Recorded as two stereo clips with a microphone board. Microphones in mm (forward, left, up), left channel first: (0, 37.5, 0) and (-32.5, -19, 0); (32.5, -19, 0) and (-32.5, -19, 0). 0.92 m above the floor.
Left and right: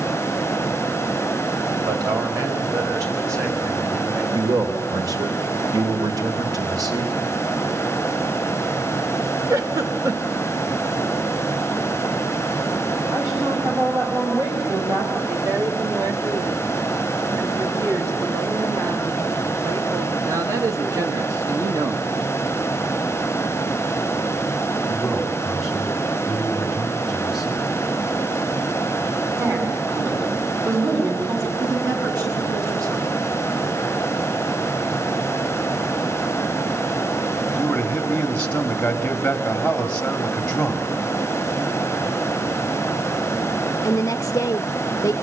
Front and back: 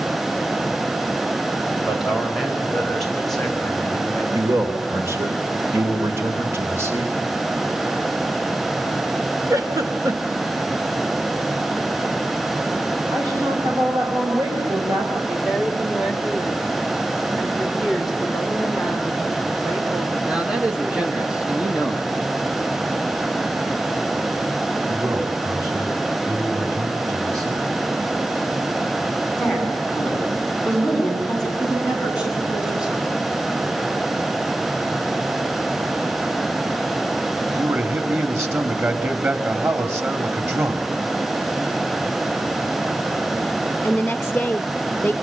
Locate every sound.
1.9 s a man speaking: 95° right, 5 m; by 4.2 s 80° right, 8 m
4.3 s a man speaking: 135° right, 3 m
9.5 s a giggle: 150° right, 1.9 m
13.1 s a woman speaking: 155° right, 6 m
15.3 s a woman speaking: 95° right, 3.5 m
20.2 s a man speaking: 110° right, 1.5 m
24.9 s a man speaking: 160° left, 6.5 m
29.4 s a woman speaking: 85° right, 10 m
31.6 s a woman speaking: 105° right, 9 m
37.5 s a man speaking: 130° left, 2.5 m
43.8 s a woman speaking: 70° left, 0.5 m